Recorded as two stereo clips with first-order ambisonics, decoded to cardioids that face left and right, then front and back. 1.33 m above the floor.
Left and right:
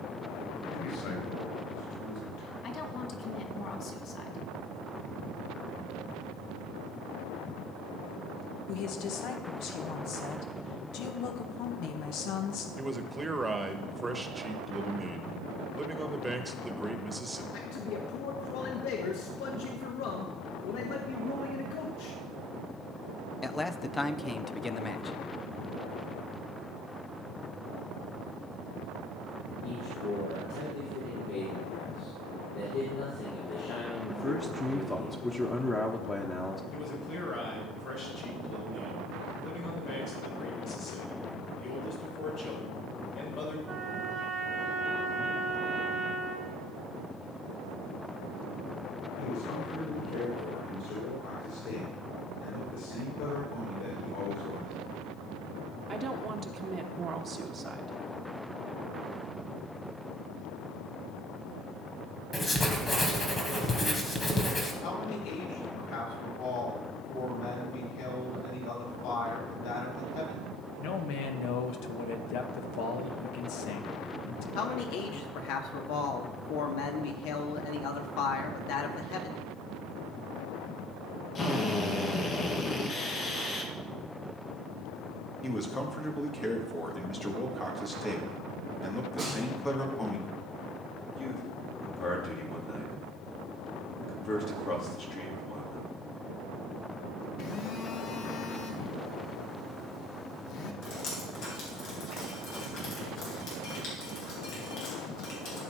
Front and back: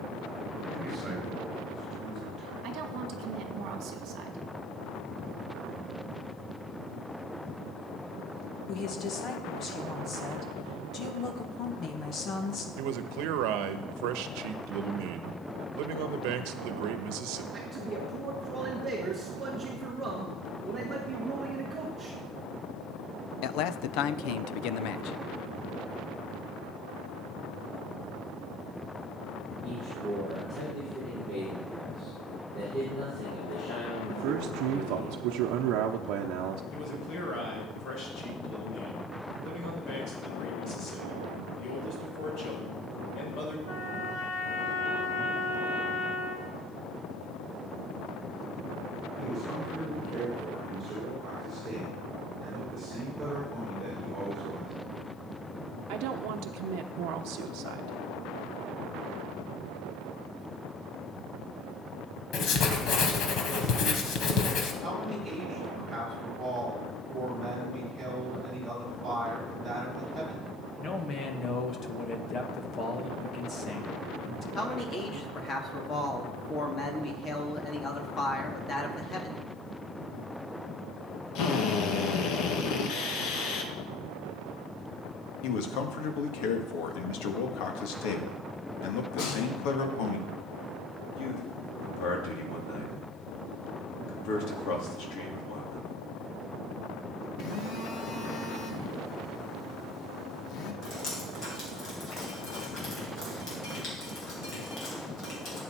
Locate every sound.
0.7 s a man speaking: 100° left, 5.5 m
2.6 s a woman speaking: 140° left, 2 m
8.7 s a woman speaking: 55° left, 1.4 m
12.8 s a man speaking: 170° right, 0.9 m
17.5 s a man speaking: 110° left, 1.6 m
23.4 s a man speaking: 15° left, 0.6 m
29.6 s a man speaking: 75° left, 4 m
34.1 s a man speaking: 160° left, 0.9 m
36.7 s a man speaking: 45° left, 6 m
43.7 s a trumpet: 15° right, 3 m
49.2 s a man speaking: 110° left, 4.5 m
55.9 s a woman speaking: 155° right, 0.7 m
62.3 s writing: 20° left, 1.8 m
64.8 s a man speaking: 95° left, 7 m
70.8 s a man speaking: 65° left, 1.6 m
74.5 s a man speaking: 70° left, 1.9 m
81.3 s a drill: 25° left, 1.9 m
85.4 s a man speaking: 15° left, 1.7 m
89.2 s a snare drum: 5° right, 7.5 m
91.2 s a man speaking: 35° left, 3 m
97.4 s a phone buzzing: 50° left, 1.7 m
100.8 s dripping: 50° left, 6.5 m